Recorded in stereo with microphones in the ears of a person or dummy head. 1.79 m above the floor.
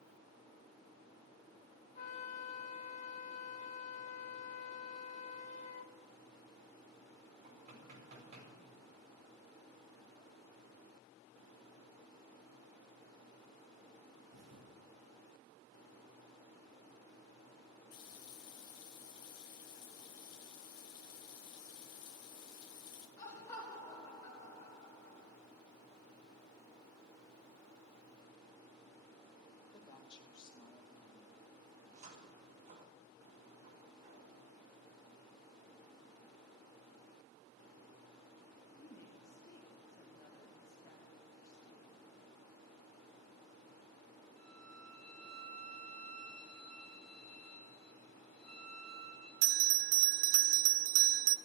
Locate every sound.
1.9 s a flute: 40° left (ahead or behind), 0.8 m
7.4 s knocking: 45° right (ahead or behind), 7.5 m
14.3 s a thud: 45° right (ahead or behind), 2 m
17.9 s a running tap: 45° left (ahead or behind), 1.3 m
23.2 s laughter: 10° left (ahead or behind), 5 m
29.7 s a woman speaking: 20° left (ahead or behind), 2.5 m
31.9 s a cupboard door: 50° right (ahead or behind), 3.5 m
38.8 s a woman speaking: 15° left (ahead or behind), 3 m
44.4 s a violin: 10° left (ahead or behind), 8 m
49.4 s a bell: 80° right, 0.5 m